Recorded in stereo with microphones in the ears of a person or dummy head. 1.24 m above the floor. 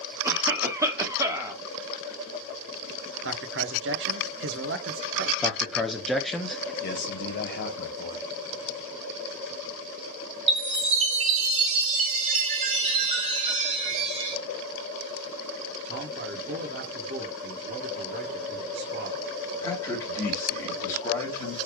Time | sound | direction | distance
0.2 | a cough | 15° right (ahead or behind) | 1.0 m
3.2 | a man speaking | 55° right (ahead or behind) | 0.7 m
5.4 | a man speaking | centre (ahead or behind) | 0.9 m
6.8 | a man speaking | 60° left (ahead or behind) | 1.1 m
10.5 | a chime | 35° right (ahead or behind) | 1.5 m
15.9 | a man speaking | 45° right (ahead or behind) | 0.7 m
19.6 | a man speaking | 10° left (ahead or behind) | 2.5 m